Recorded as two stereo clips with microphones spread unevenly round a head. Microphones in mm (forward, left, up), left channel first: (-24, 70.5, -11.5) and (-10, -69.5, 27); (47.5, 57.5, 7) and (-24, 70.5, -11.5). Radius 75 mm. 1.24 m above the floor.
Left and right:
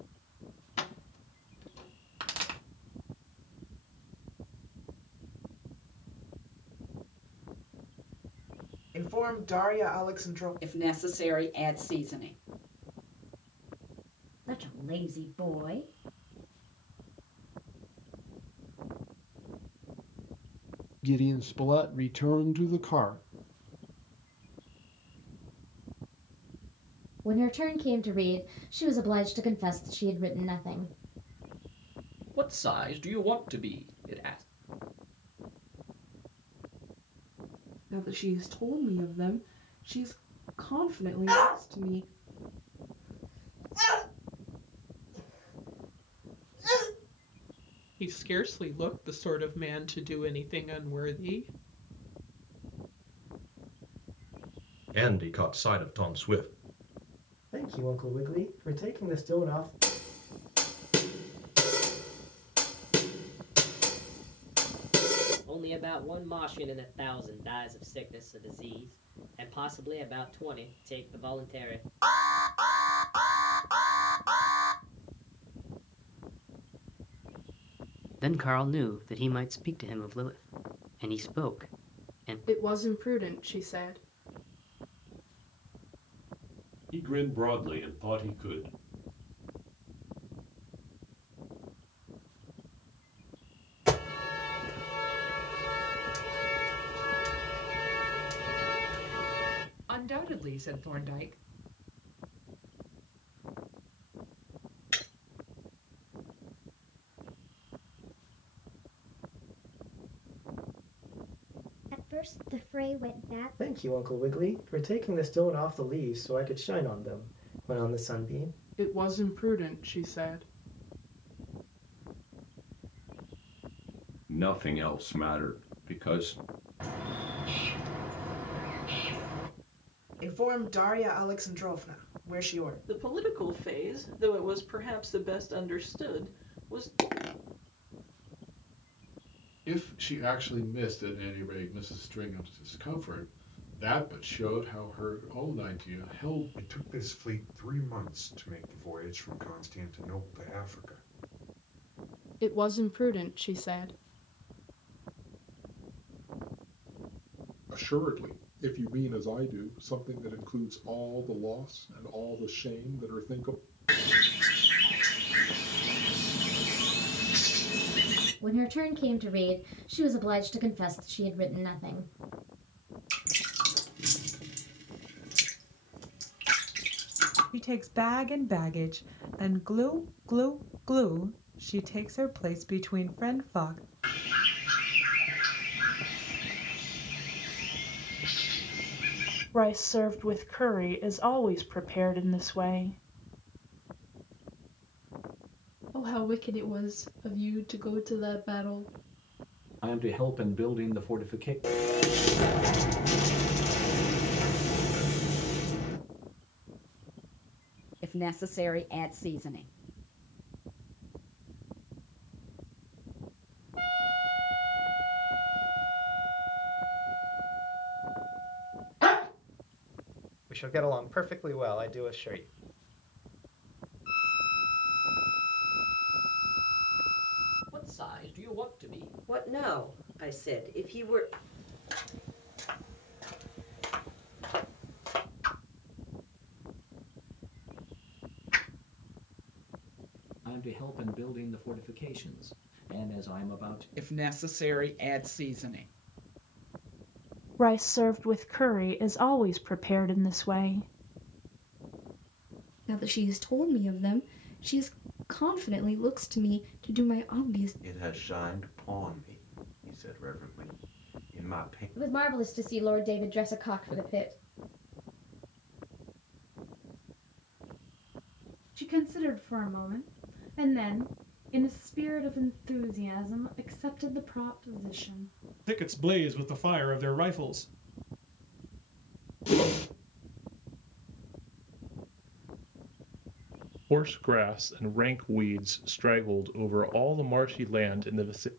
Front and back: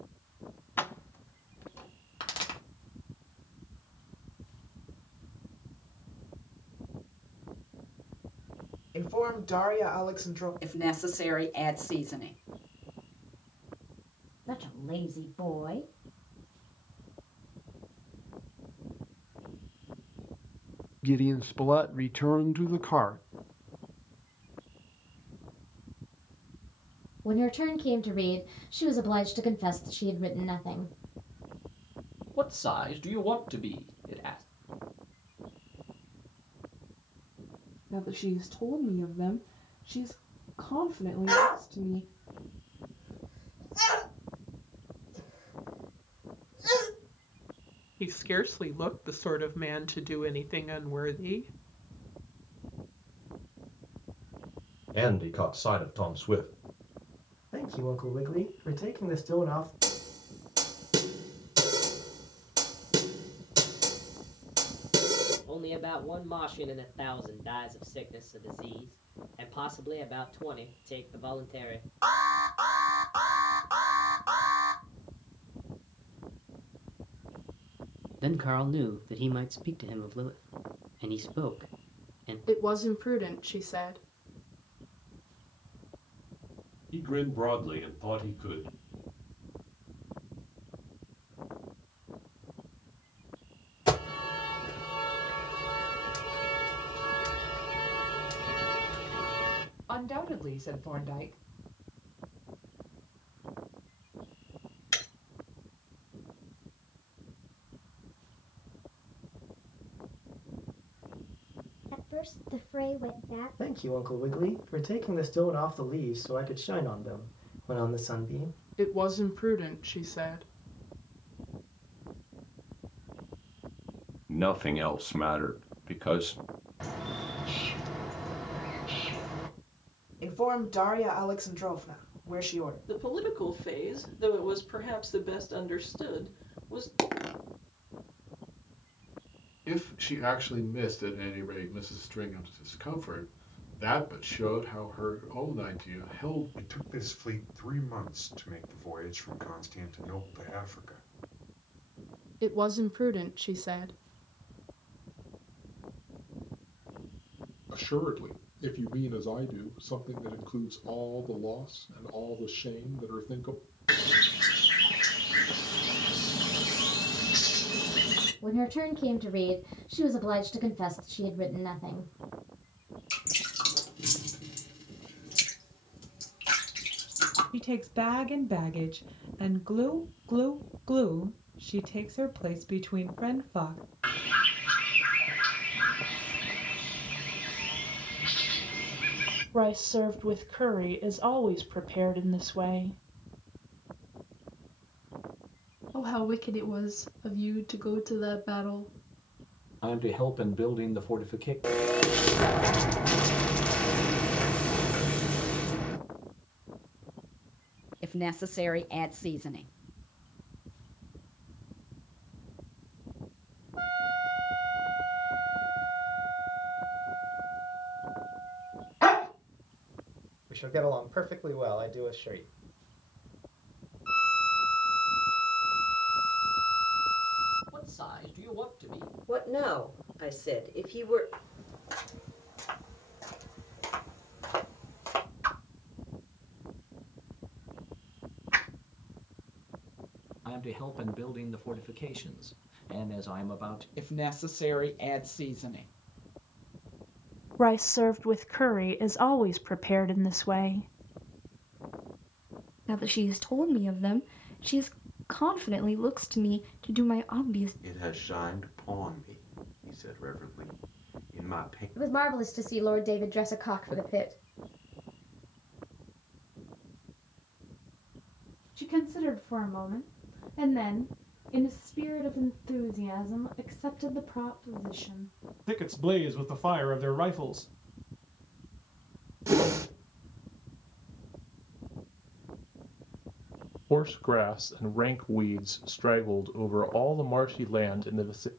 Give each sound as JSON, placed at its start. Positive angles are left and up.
{"t": 0.8, "sound": "keys jangling", "azimuth_deg": 45, "distance_m": 0.6}
{"t": 2.2, "sound": "a pop", "azimuth_deg": -30, "distance_m": 1.9}
{"t": 8.9, "sound": "a woman speaking", "azimuth_deg": -5, "distance_m": 3.0}
{"t": 10.6, "sound": "a woman speaking", "azimuth_deg": 45, "distance_m": 2.5}
{"t": 14.5, "sound": "a woman speaking", "azimuth_deg": -40, "distance_m": 1.6}
{"t": 21.0, "sound": "a man speaking", "azimuth_deg": 65, "distance_m": 0.8}
{"t": 27.2, "sound": "a woman speaking", "azimuth_deg": -15, "distance_m": 1.2}
{"t": 32.4, "sound": "a man speaking", "azimuth_deg": -50, "distance_m": 1.6}
{"t": 37.9, "sound": "a woman speaking", "azimuth_deg": -70, "distance_m": 1.1}
{"t": 41.3, "sound": "a shout", "azimuth_deg": 0, "distance_m": 3.0}
{"t": 48.0, "sound": "a woman speaking", "azimuth_deg": 50, "distance_m": 1.0}
{"t": 54.9, "sound": "a man speaking", "azimuth_deg": -75, "distance_m": 1.4}
{"t": 57.5, "sound": "a man speaking", "azimuth_deg": 40, "distance_m": 3.5}
{"t": 59.8, "sound": "a snare drum", "azimuth_deg": 170, "distance_m": 1.2}
{"t": 65.5, "sound": "a man speaking", "azimuth_deg": -35, "distance_m": 1.8}
{"t": 72.0, "sound": "an alarm", "azimuth_deg": -165, "distance_m": 1.0}
{"t": 78.2, "sound": "a man speaking", "azimuth_deg": 180, "distance_m": 0.7}
{"t": 82.5, "sound": "a woman speaking", "azimuth_deg": 25, "distance_m": 2.0}
{"t": 86.9, "sound": "a man speaking", "azimuth_deg": -25, "distance_m": 2.5}
{"t": 93.9, "sound": "an alarm", "azimuth_deg": 5, "distance_m": 3.0}
{"t": 99.9, "sound": "a woman speaking", "azimuth_deg": -75, "distance_m": 1.5}
{"t": 104.9, "sound": "breaking glass", "azimuth_deg": 15, "distance_m": 2.5}
{"t": 111.9, "sound": "a woman speaking", "azimuth_deg": -40, "distance_m": 1.0}
{"t": 113.6, "sound": "a man speaking", "azimuth_deg": 5, "distance_m": 3.0}
{"t": 118.8, "sound": "a woman speaking", "azimuth_deg": 25, "distance_m": 1.5}
{"t": 124.3, "sound": "a man speaking", "azimuth_deg": 75, "distance_m": 0.9}
{"t": 126.8, "sound": "a bird", "azimuth_deg": -65, "distance_m": 0.8}
{"t": 130.2, "sound": "a woman speaking", "azimuth_deg": -45, "distance_m": 2.5}
{"t": 132.9, "sound": "a woman speaking", "azimuth_deg": -5, "distance_m": 2.5}
{"t": 137.0, "sound": "a dropped coin", "azimuth_deg": -35, "distance_m": 0.7}
{"t": 139.7, "sound": "a man speaking", "azimuth_deg": 45, "distance_m": 3.0}
{"t": 146.6, "sound": "a man speaking", "azimuth_deg": 25, "distance_m": 3.0}
{"t": 152.4, "sound": "a woman speaking", "azimuth_deg": 150, "distance_m": 0.5}
{"t": 157.7, "sound": "a man speaking", "azimuth_deg": -10, "distance_m": 2.0}
{"t": 163.9, "sound": "a bird", "azimuth_deg": 25, "distance_m": 1.6}
{"t": 168.4, "sound": "a woman speaking", "azimuth_deg": -80, "distance_m": 1.8}
{"t": 173.1, "sound": "dripping", "azimuth_deg": -40, "distance_m": 1.9}
{"t": 177.5, "sound": "a woman speaking", "azimuth_deg": -155, "distance_m": 0.9}
{"t": 184.0, "sound": "a bird", "azimuth_deg": 65, "distance_m": 1.3}
{"t": 189.5, "sound": "a woman speaking", "azimuth_deg": 170, "distance_m": 1.2}
{"t": 195.9, "sound": "a woman speaking", "azimuth_deg": 30, "distance_m": 2.5}
{"t": 199.8, "sound": "a man speaking", "azimuth_deg": -5, "distance_m": 1.8}
{"t": 201.6, "sound": "an explosion", "azimuth_deg": 45, "distance_m": 1.1}
{"t": 208.0, "sound": "a woman speaking", "azimuth_deg": 85, "distance_m": 0.5}
{"t": 213.8, "sound": "a trumpet", "azimuth_deg": -125, "distance_m": 0.6}
{"t": 219.0, "sound": "a dog barking", "azimuth_deg": 35, "distance_m": 3.5}
{"t": 220.5, "sound": "a man speaking", "azimuth_deg": 175, "distance_m": 1.2}
{"t": 224.1, "sound": "a violin", "azimuth_deg": 75, "distance_m": 0.6}
{"t": 227.7, "sound": "a man speaking", "azimuth_deg": 0, "distance_m": 3.5}
{"t": 229.3, "sound": "a woman speaking", "azimuth_deg": 15, "distance_m": 3.5}
{"t": 231.3, "sound": "footsteps", "azimuth_deg": -60, "distance_m": 2.5}
{"t": 235.4, "sound": "a whoosh", "azimuth_deg": 105, "distance_m": 1.2}
{"t": 240.4, "sound": "a man speaking", "azimuth_deg": 75, "distance_m": 1.9}
{"t": 244.0, "sound": "a woman speaking", "azimuth_deg": -45, "distance_m": 0.9}
{"t": 247.6, "sound": "a woman speaking", "azimuth_deg": 50, "distance_m": 0.6}
{"t": 252.9, "sound": "a woman speaking", "azimuth_deg": 60, "distance_m": 1.3}
{"t": 257.8, "sound": "a man speaking", "azimuth_deg": 25, "distance_m": 2.0}
{"t": 262.0, "sound": "a woman speaking", "azimuth_deg": 35, "distance_m": 0.9}
{"t": 268.8, "sound": "a woman speaking", "azimuth_deg": -45, "distance_m": 1.5}
{"t": 275.7, "sound": "a man speaking", "azimuth_deg": -115, "distance_m": 1.1}
{"t": 279.5, "sound": "a whoosh", "azimuth_deg": 130, "distance_m": 1.0}
{"t": 283.9, "sound": "a man speaking", "azimuth_deg": -50, "distance_m": 0.6}